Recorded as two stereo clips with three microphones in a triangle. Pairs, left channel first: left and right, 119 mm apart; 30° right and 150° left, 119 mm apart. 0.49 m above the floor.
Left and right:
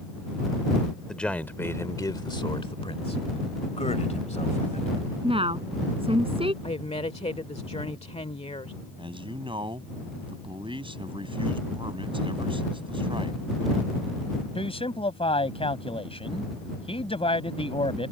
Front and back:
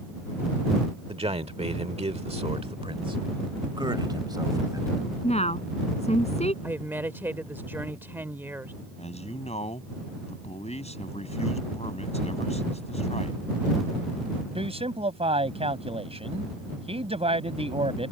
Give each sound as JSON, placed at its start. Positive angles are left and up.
{"t": 1.1, "sound": "a man speaking", "azimuth_deg": 175}
{"t": 5.2, "sound": "a woman speaking", "azimuth_deg": -50}
{"t": 6.6, "sound": "a woman speaking", "azimuth_deg": 80}
{"t": 9.0, "sound": "a man speaking", "azimuth_deg": -50}
{"t": 14.6, "sound": "a man speaking", "azimuth_deg": 120}